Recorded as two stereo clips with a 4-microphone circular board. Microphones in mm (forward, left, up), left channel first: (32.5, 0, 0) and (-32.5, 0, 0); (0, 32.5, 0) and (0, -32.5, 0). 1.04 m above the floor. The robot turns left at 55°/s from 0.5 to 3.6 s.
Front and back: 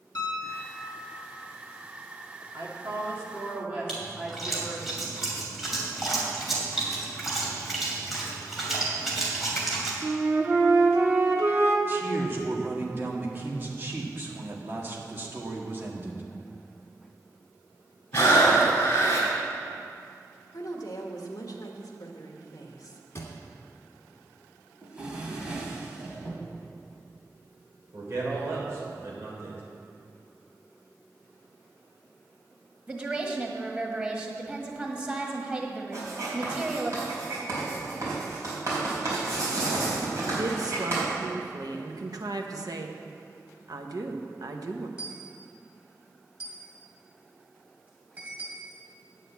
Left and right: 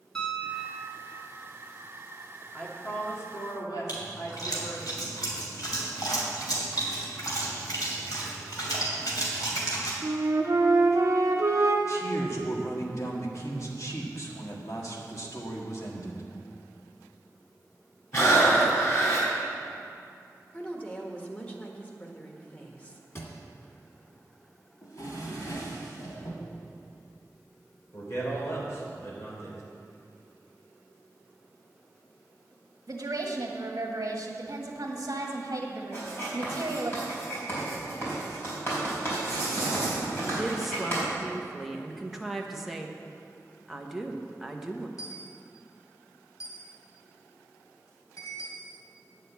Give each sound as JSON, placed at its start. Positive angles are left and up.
{"t": 0.1, "sound": "a piano", "azimuth_deg": 5, "distance_m": 2.5}
{"t": 2.5, "sound": "a woman speaking", "azimuth_deg": 170, "distance_m": 2.0}
{"t": 3.9, "sound": "a splash", "azimuth_deg": 95, "distance_m": 2.5}
{"t": 10.0, "sound": "a flute", "azimuth_deg": -130, "distance_m": 1.4}
{"t": 11.9, "sound": "a man speaking", "azimuth_deg": 125, "distance_m": 1.7}
{"t": 18.1, "sound": "breathing", "azimuth_deg": 50, "distance_m": 3.0}
{"t": 20.5, "sound": "a woman speaking", "azimuth_deg": 25, "distance_m": 1.4}
{"t": 23.1, "sound": "a thud", "azimuth_deg": 45, "distance_m": 2.0}
{"t": 24.8, "sound": "a drawer", "azimuth_deg": 105, "distance_m": 2.0}
{"t": 27.9, "sound": "a man speaking", "azimuth_deg": 135, "distance_m": 3.5}
{"t": 32.9, "sound": "a woman speaking", "azimuth_deg": -110, "distance_m": 1.6}
{"t": 35.9, "sound": "writing", "azimuth_deg": 140, "distance_m": 4.5}
{"t": 40.4, "sound": "a woman speaking", "azimuth_deg": -175, "distance_m": 1.0}
{"t": 45.0, "sound": "a dropped coin", "azimuth_deg": 115, "distance_m": 2.5}